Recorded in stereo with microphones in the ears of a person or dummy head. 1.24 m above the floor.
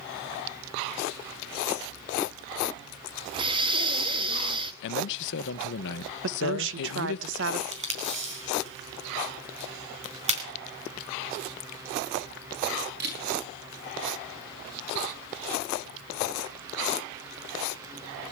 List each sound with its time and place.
3.3 s breathing: 30° right (ahead or behind), 1.4 m
4.8 s a man speaking: 65° left (ahead or behind), 0.7 m
6.2 s a woman speaking: 60° right (ahead or behind), 1.2 m
7.7 s tape being pulled: 25° right (ahead or behind), 3.5 m
13.0 s a camera shutter: 65° right (ahead or behind), 5.5 m